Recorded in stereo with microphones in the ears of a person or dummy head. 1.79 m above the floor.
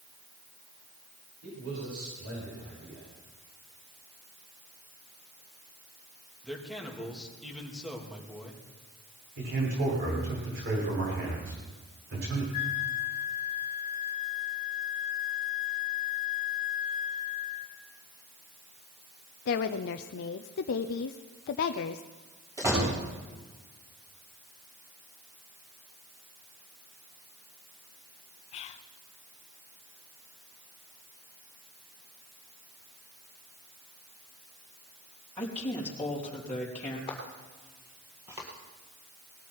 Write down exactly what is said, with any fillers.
It was a splendid idea. They're cannibals, even so, my boy. He came toward her and took the tray from her hands. And took There were the nursemaids, the babies, the beggars. I can't alter the can.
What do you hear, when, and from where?
1.4 s a man speaking: 85° right, 8 m
6.4 s a man speaking: 5° left (ahead or behind), 3 m
9.4 s a man speaking: 55° right (ahead or behind), 7 m
12.5 s a flute: 50° left (ahead or behind), 1.0 m
19.5 s a woman speaking: 70° left (ahead or behind), 0.6 m
22.6 s a door slam: 10° right (ahead or behind), 8 m
28.5 s whispering: 55° left (ahead or behind), 0.9 m
35.4 s a woman speaking: 15° left (ahead or behind), 3.5 m
37.1 s footsteps: 20° left (ahead or behind), 2.5 m; by 38.5 s 5° right (ahead or behind), 3 m